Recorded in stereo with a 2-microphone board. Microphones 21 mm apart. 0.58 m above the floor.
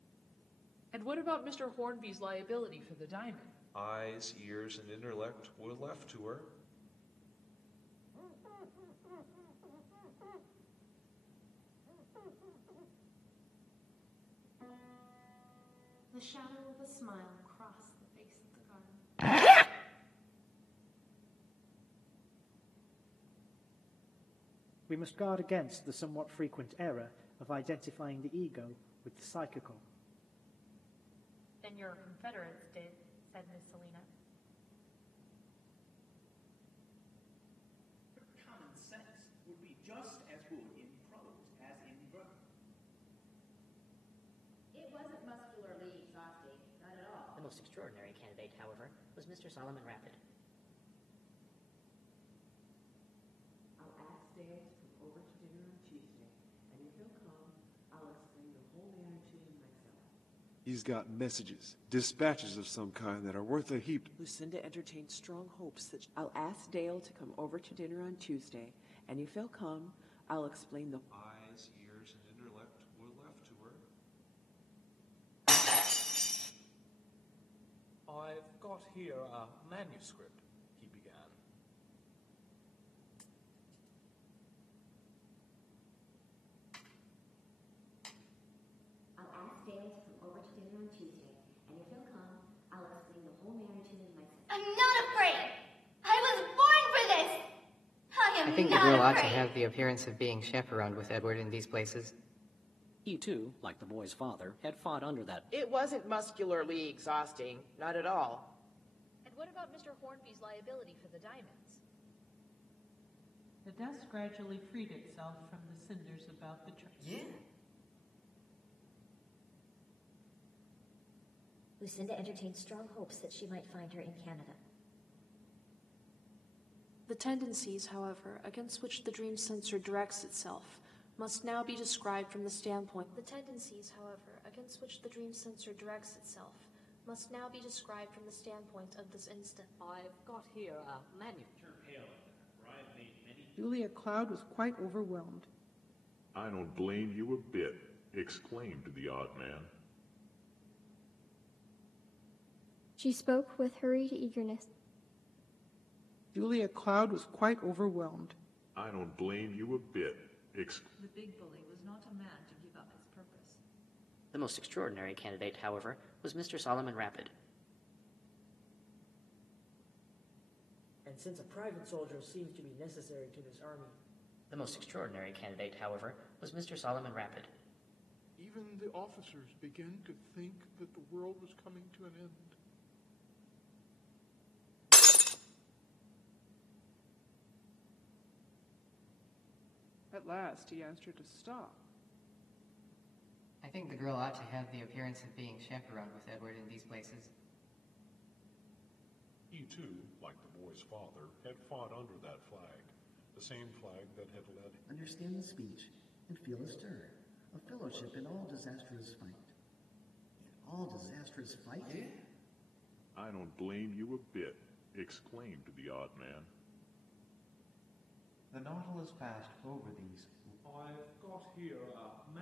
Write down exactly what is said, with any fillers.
And what about Mister Hornby's liability for the diamond? Eyes, ears, and intellect were left to her. The shadow of a smile crossed the face of the garden. We must guard against the somewhat frequent error of identifying the ego with the psychical. Then your confederates did, said Miss Selena. Your common sense would be just as good in prose as in verse. It wasn't muscularly exhausting, not at all. The most extraordinary candidate, however, was Mister Solomon Rapid. I'll ask Dad to come over to dinner on Tuesday, and if he'll come, I'll explain the whole matter to him myself. He's got messages, dispatches of some kind that are worth a heap. Lucinda entertained strong hopes that I'll ask Dale to come over to dinner on Tuesday, and if he'll come, I'll explain the eyes, ears, and intellect were left to her. I've got here a manuscript, he began. I'll ask Dale to come over to dinner on Tuesday, and if he'll come, I'll explain the whole matter to him myself. I'm not afraid! I was born for this! I am I think not the girl ought to have the appearance of being chaperoned with Edward in these places. He, too, like the boy's father, had fought under that. It wasn't muscularly exhausting, not at all. And what about Mister Hornby's liability for the diamonds? The dust gradually freed itself from the cinders about the church. Yeah. Lucinda entertained strong hopes that she might find her in Canada. The tendencies, however, against which the dream censor directs itself must now be described from the standpoint. The tendencies, however, against which the dream censor directs itself must now be described from the standpoint of this instant. I've got here a manuscript. Julia Cloud was quite overwhelmed. I don't blame you a bit, exclaimed the odd man. She spoke with hurried eagerness. Julia Cloud was quite overwhelmed. I don't blame you a bit. Ex the big bully was not a man to give up his purpose. The most extraordinary candidate, however, was Mister Solomon Rapid. And since a private soldier seems to be necessary to this army. The most extraordinary candidate, however, was Mister Solomon Rapid. Even the officers began to think that the world was coming to an end. At last, he asked her to stop. I think the girl ought to have the appearance of being chaperoned with Edward in these places. He, too, like the boy's father, had fought under that flag, the same flag that had led... Understand the speech and feel a stir, a fellowship in all disastrous fight. In all disastrous fight? Yeah. I don't blame you a bit, exclaimed the odd man. The Nautilus passed over these. I've got here a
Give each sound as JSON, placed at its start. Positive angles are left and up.
{"t": 0.9, "sound": "a woman speaking", "side_deg": -55, "distance_m": 1.4}
{"t": 3.7, "sound": "a man speaking", "side_deg": 10, "distance_m": 3.0}
{"t": 8.1, "sound": "a squeak", "side_deg": -65, "distance_m": 1.4}
{"t": 14.6, "sound": "a piano", "side_deg": -70, "distance_m": 4.0}
{"t": 16.1, "sound": "a woman speaking", "side_deg": -50, "distance_m": 6.0}
{"t": 19.2, "sound": "a zipper", "side_deg": 30, "distance_m": 0.5}
{"t": 24.9, "sound": "a man speaking", "side_deg": 25, "distance_m": 0.7}
{"t": 31.6, "sound": "a woman speaking", "side_deg": 75, "distance_m": 3.5}
{"t": 38.2, "sound": "a man speaking", "side_deg": -60, "distance_m": 9.5}
{"t": 44.7, "sound": "a woman speaking", "side_deg": -5, "distance_m": 6.0}
{"t": 47.4, "sound": "a man speaking", "side_deg": -20, "distance_m": 2.5}
{"t": 53.8, "sound": "a woman speaking", "side_deg": -20, "distance_m": 8.0}
{"t": 60.7, "sound": "a man speaking", "side_deg": 25, "distance_m": 0.8}
{"t": 64.2, "sound": "a woman speaking", "side_deg": -5, "distance_m": 0.9}
{"t": 66.2, "sound": "a woman speaking", "side_deg": -5, "distance_m": 0.8}
{"t": 71.1, "sound": "a man speaking", "side_deg": -15, "distance_m": 4.5}
{"t": 75.5, "sound": "breaking glass", "side_deg": 30, "distance_m": 1.8}
{"t": 78.1, "sound": "a man speaking", "side_deg": 10, "distance_m": 2.0}
{"t": 83.2, "sound": "a dropped coin", "side_deg": 40, "distance_m": 1.6}
{"t": 89.2, "sound": "a woman speaking", "side_deg": -80, "distance_m": 7.5}
{"t": 94.5, "sound": "a shout", "side_deg": -75, "distance_m": 5.0}
{"t": 98.5, "sound": "a man speaking", "side_deg": 50, "distance_m": 1.6}
{"t": 103.1, "sound": "a man speaking", "side_deg": -20, "distance_m": 0.7}
{"t": 105.5, "sound": "a woman speaking", "side_deg": -30, "distance_m": 1.3}
{"t": 109.2, "sound": "a woman speaking", "side_deg": 40, "distance_m": 2.0}
{"t": 113.7, "sound": "a woman speaking", "side_deg": -35, "distance_m": 3.5}
{"t": 117.0, "sound": "a man speaking", "side_deg": -35, "distance_m": 5.0}
{"t": 121.8, "sound": "a woman speaking", "side_deg": 55, "distance_m": 2.5}
{"t": 127.1, "sound": "a woman speaking", "side_deg": -10, "distance_m": 1.7}
{"t": 133.2, "sound": "a woman speaking", "side_deg": -35, "distance_m": 2.5}
{"t": 139.8, "sound": "a man speaking", "side_deg": 35, "distance_m": 1.7}
{"t": 141.6, "sound": "a man speaking", "side_deg": -45, "distance_m": 8.5}
{"t": 143.6, "sound": "a woman speaking", "side_deg": -15, "distance_m": 0.9}
{"t": 146.3, "sound": "a man speaking", "side_deg": -50, "distance_m": 1.1}
{"t": 153.0, "sound": "a woman speaking", "side_deg": 15, "distance_m": 0.6}
{"t": 156.3, "sound": "a woman speaking", "side_deg": -30, "distance_m": 0.7}
{"t": 158.8, "sound": "a man speaking", "side_deg": -55, "distance_m": 1.5}
{"t": 161.0, "sound": "a woman speaking", "side_deg": 20, "distance_m": 6.0}
{"t": 164.3, "sound": "a man speaking", "side_deg": 0, "distance_m": 1.2}
{"t": 171.1, "sound": "a man speaking", "side_deg": -10, "distance_m": 2.5}
{"t": 174.5, "sound": "a man speaking", "side_deg": -10, "distance_m": 2.5}
{"t": 178.4, "sound": "a man speaking", "side_deg": -40, "distance_m": 1.5}
{"t": 184.9, "sound": "breaking glass", "side_deg": 30, "distance_m": 0.6}
{"t": 190.1, "sound": "a woman speaking", "side_deg": -25, "distance_m": 0.8}
{"t": 193.6, "sound": "a man speaking", "side_deg": 20, "distance_m": 4.0}
{"t": 199.5, "sound": "a man speaking", "side_deg": 70, "distance_m": 3.0}
{"t": 204.9, "sound": "a man speaking", "side_deg": 85, "distance_m": 6.0}
{"t": 211.8, "sound": "a man speaking", "side_deg": -80, "distance_m": 9.0}
{"t": 213.2, "sound": "a man speaking", "side_deg": -15, "distance_m": 0.7}
{"t": 218.5, "sound": "a man speaking", "side_deg": -75, "distance_m": 3.0}
{"t": 220.6, "sound": "a man speaking", "side_deg": -80, "distance_m": 8.0}